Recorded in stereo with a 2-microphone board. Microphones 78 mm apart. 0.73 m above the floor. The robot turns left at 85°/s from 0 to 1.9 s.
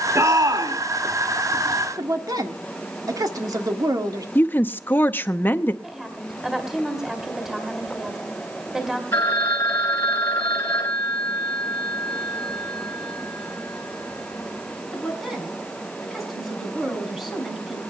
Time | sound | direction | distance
0.1 | a shout | 40° right | 2 m
2.0 | a woman speaking | 55° right (ahead or behind) | 1.6 m
4.3 | a woman speaking | 25° left (ahead or behind) | 0.7 m
5.8 | a woman speaking | 5° right (ahead or behind) | 2.5 m
9.1 | a phone ringing | 25° left (ahead or behind) | 4 m
14.9 | a woman speaking | 5° right (ahead or behind) | 6 m